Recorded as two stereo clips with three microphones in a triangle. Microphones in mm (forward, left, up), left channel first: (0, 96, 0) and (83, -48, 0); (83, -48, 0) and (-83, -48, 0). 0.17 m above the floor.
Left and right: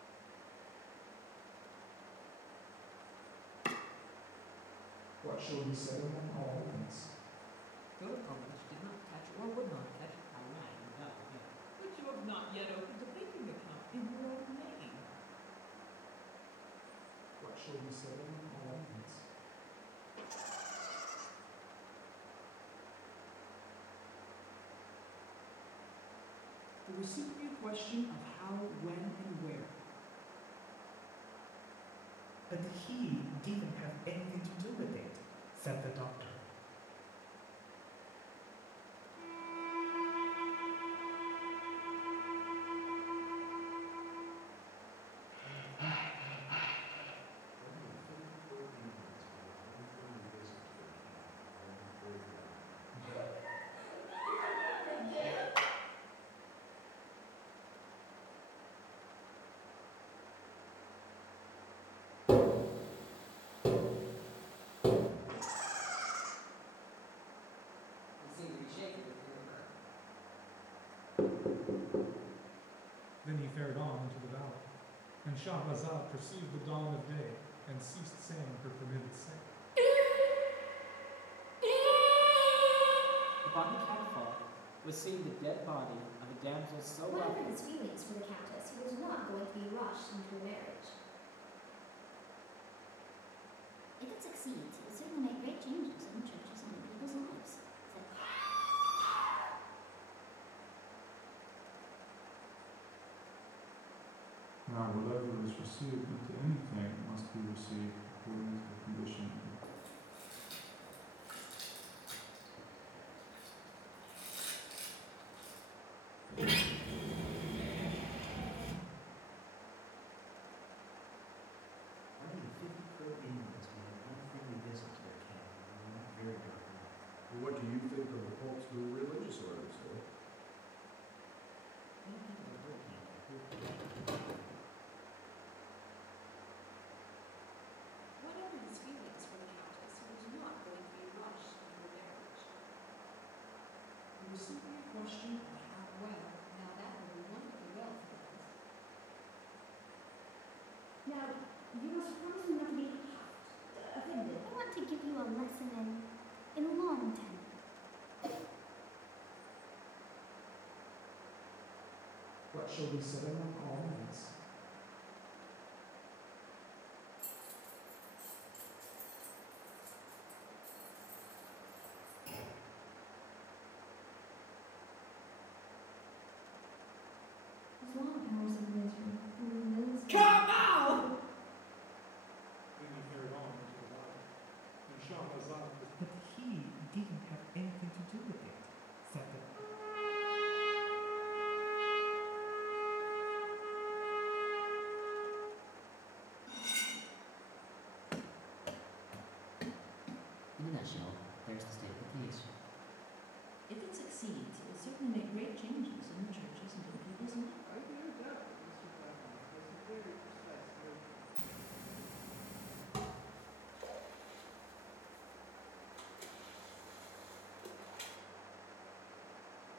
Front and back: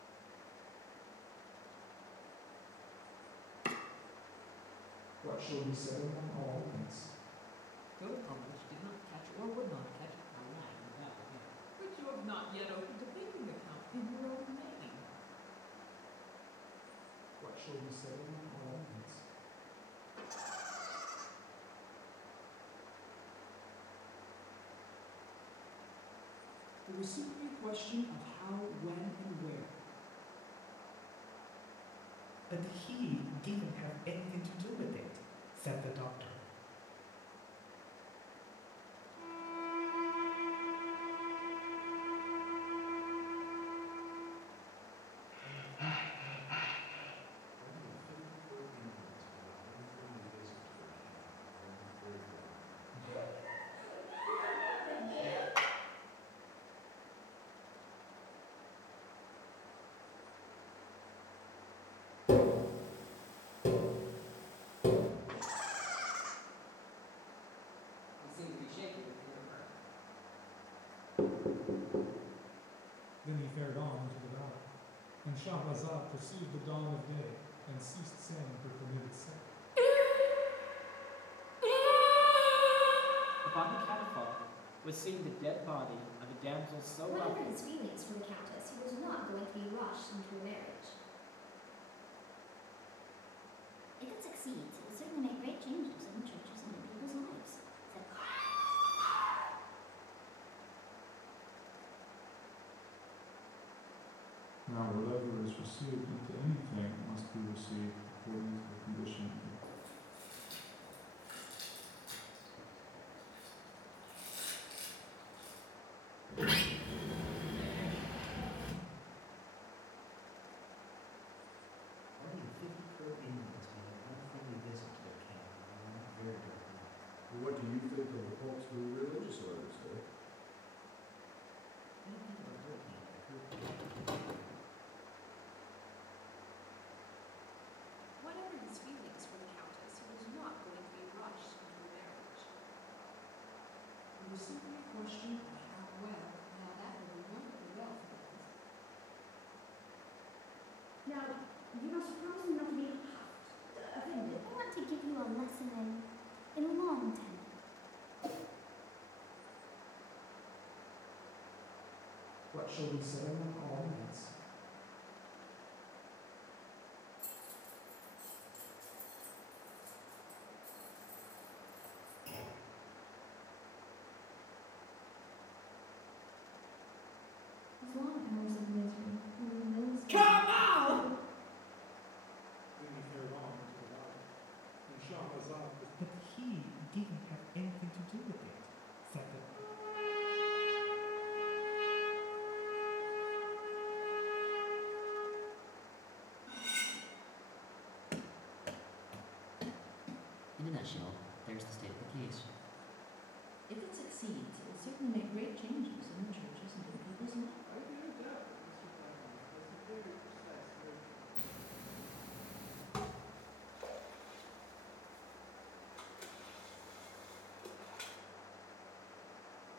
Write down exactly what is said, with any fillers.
What shall we say then, all things? Good comments did not catch or would not catch a line about him, which you have not yet opened a banking account in your own name. What shall we say then, all things? There was simply a question of how, when, and where. But he didn't have anything to do with it, said the doctor. Then he fared on into the valley, and Shahrazad perceived the dawn of day, and ceased saying her permitted say. Upon the catafalque was seen the dead body of a damsel so lovely. Whatever his feelings for the countess, he was not going to be rushed into a marriage. If it succeeds, it will certainly make great changes in the churches and in people's lives, said Carl. Now, whatever is received into anything must be received according to the condition of it. Only fifty poor Indians made an unfriendly visit to their camp on one very dark night. Well, what do you think of the Pope's new religious orders, eh? We people are working on a group of Whatever his feelings for the countess, he was not going to be rushed into a marriage. It was simply a question of how well. Now that would be wonderfully well for us. Now, you must promise me not to be offended. I want to give you a lesson in, in long tenor. What shall we say among all this? Long hours of misery. Come out! Then he carried on into the valley, and Shahrazad was. But he didn't have anything to do with it, said the. In a nutshell, there's the state of the case. If it succeeds, it will certainly make great changes in the churches and in people's lives. I have no doubt that Mister Franklin has a very precise notion.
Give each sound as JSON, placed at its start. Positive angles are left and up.
{"t": 3.6, "sound": "chopping", "azimuth_deg": 155, "distance_m": 0.8}
{"t": 5.2, "sound": "a woman speaking", "azimuth_deg": 120, "distance_m": 2.5}
{"t": 8.0, "sound": "a man speaking", "azimuth_deg": 150, "distance_m": 1.2}
{"t": 10.3, "sound": "a man speaking", "azimuth_deg": 60, "distance_m": 3.5}
{"t": 11.8, "sound": "a woman speaking", "azimuth_deg": 130, "distance_m": 1.4}
{"t": 17.4, "sound": "a woman speaking", "azimuth_deg": -120, "distance_m": 1.7}
{"t": 20.2, "sound": "laughter", "azimuth_deg": 120, "distance_m": 1.6}
{"t": 26.9, "sound": "a woman speaking", "azimuth_deg": -170, "distance_m": 1.5}
{"t": 32.5, "sound": "a man speaking", "azimuth_deg": 55, "distance_m": 2.0}
{"t": 39.2, "sound": "a violin", "azimuth_deg": 125, "distance_m": 3.0}
{"t": 45.3, "sound": "breathing", "azimuth_deg": 65, "distance_m": 1.2}
{"t": 47.6, "sound": "a man speaking", "azimuth_deg": 150, "distance_m": 3.5}
{"t": 52.9, "sound": "a giggle", "azimuth_deg": 50, "distance_m": 3.0}
{"t": 55.5, "sound": "a clap", "azimuth_deg": 140, "distance_m": 1.5}
{"t": 62.3, "sound": "tapping", "azimuth_deg": 35, "distance_m": 0.9}
{"t": 65.3, "sound": "laughter", "azimuth_deg": -105, "distance_m": 1.5}
{"t": 68.2, "sound": "a man speaking", "azimuth_deg": 110, "distance_m": 3.0}
{"t": 71.2, "sound": "knocking", "azimuth_deg": -170, "distance_m": 1.6}
{"t": 73.2, "sound": "a man speaking", "azimuth_deg": 40, "distance_m": 2.5}
{"t": 79.8, "sound": "singing", "azimuth_deg": -75, "distance_m": 0.8}
{"t": 83.5, "sound": "a man speaking", "azimuth_deg": 80, "distance_m": 1.2}
{"t": 87.1, "sound": "a woman speaking", "azimuth_deg": 160, "distance_m": 3.0}
{"t": 94.0, "sound": "a woman speaking", "azimuth_deg": 70, "distance_m": 1.5}
{"t": 98.1, "sound": "a scream", "azimuth_deg": 115, "distance_m": 2.0}
{"t": 104.7, "sound": "a man speaking", "azimuth_deg": -5, "distance_m": 1.3}
{"t": 109.6, "sound": "chewing", "azimuth_deg": 60, "distance_m": 4.0}
{"t": 116.3, "sound": "a sliding door", "azimuth_deg": -100, "distance_m": 1.1}
{"t": 122.2, "sound": "a man speaking", "azimuth_deg": 170, "distance_m": 2.0}
{"t": 127.3, "sound": "a man speaking", "azimuth_deg": -155, "distance_m": 1.9}
{"t": 132.1, "sound": "a man speaking", "azimuth_deg": 105, "distance_m": 1.4}
{"t": 133.5, "sound": "a rattle", "azimuth_deg": -120, "distance_m": 1.1}
{"t": 138.2, "sound": "a woman speaking", "azimuth_deg": 90, "distance_m": 1.8}
{"t": 144.2, "sound": "a woman speaking", "azimuth_deg": 115, "distance_m": 3.5}
{"t": 145.9, "sound": "a woman speaking", "azimuth_deg": 120, "distance_m": 3.0}
{"t": 151.1, "sound": "a woman speaking", "azimuth_deg": 95, "distance_m": 1.7}
{"t": 154.4, "sound": "a woman speaking", "azimuth_deg": -135, "distance_m": 1.0}
{"t": 158.2, "sound": "a whoosh", "azimuth_deg": -165, "distance_m": 1.0}
{"t": 162.5, "sound": "a woman speaking", "azimuth_deg": 70, "distance_m": 1.8}
{"t": 167.2, "sound": "keys jangling", "azimuth_deg": 120, "distance_m": 2.5}
{"t": 172.3, "sound": "a clunk", "azimuth_deg": 165, "distance_m": 1.9}
{"t": 177.8, "sound": "a woman speaking", "azimuth_deg": 120, "distance_m": 1.6}
{"t": 180.1, "sound": "a shout", "azimuth_deg": 145, "distance_m": 1.6}
{"t": 182.8, "sound": "a man speaking", "azimuth_deg": 130, "distance_m": 3.0}
{"t": 186.0, "sound": "a man speaking", "azimuth_deg": 0, "distance_m": 1.4}
{"t": 189.6, "sound": "a trumpet", "azimuth_deg": 40, "distance_m": 2.0}
{"t": 196.5, "sound": "cutlery clinking", "azimuth_deg": 65, "distance_m": 0.8}
{"t": 198.1, "sound": "running footsteps", "azimuth_deg": -155, "distance_m": 0.6}
{"t": 200.6, "sound": "a man speaking", "azimuth_deg": 85, "distance_m": 1.1}
{"t": 203.7, "sound": "a woman speaking", "azimuth_deg": 135, "distance_m": 2.0}
{"t": 207.7, "sound": "a woman speaking", "azimuth_deg": 135, "distance_m": 3.0}
{"t": 211.3, "sound": "a hiss", "azimuth_deg": 100, "distance_m": 1.0}
{"t": 212.9, "sound": "dishes clattering", "azimuth_deg": -80, "distance_m": 0.9}